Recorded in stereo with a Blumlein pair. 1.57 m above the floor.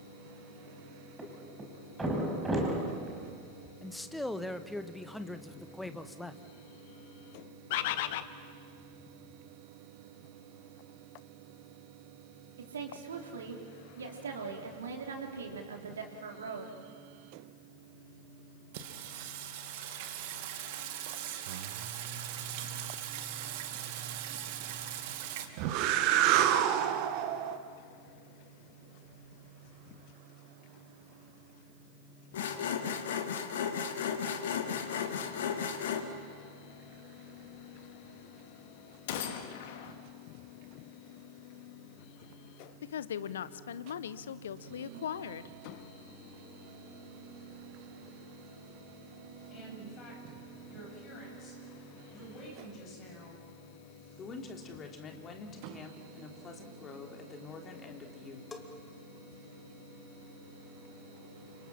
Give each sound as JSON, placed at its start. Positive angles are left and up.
{"t": 1.2, "sound": "a thud", "azimuth_deg": -10, "distance_m": 6.0}
{"t": 3.8, "sound": "a man speaking", "azimuth_deg": 5, "distance_m": 1.5}
{"t": 7.7, "sound": "a bird", "azimuth_deg": 50, "distance_m": 1.0}
{"t": 12.6, "sound": "a woman speaking", "azimuth_deg": -70, "distance_m": 4.0}
{"t": 18.7, "sound": "singing", "azimuth_deg": -50, "distance_m": 1.8}
{"t": 25.6, "sound": "a whoosh", "azimuth_deg": -45, "distance_m": 1.5}
{"t": 32.3, "sound": "sawing", "azimuth_deg": 60, "distance_m": 2.0}
{"t": 39.1, "sound": "a gunshot", "azimuth_deg": 50, "distance_m": 2.0}
{"t": 42.8, "sound": "a woman speaking", "azimuth_deg": 60, "distance_m": 0.9}
{"t": 49.5, "sound": "a woman speaking", "azimuth_deg": 35, "distance_m": 9.5}
{"t": 54.2, "sound": "a woman speaking", "azimuth_deg": 25, "distance_m": 3.5}
{"t": 58.5, "sound": "a bell", "azimuth_deg": 20, "distance_m": 2.0}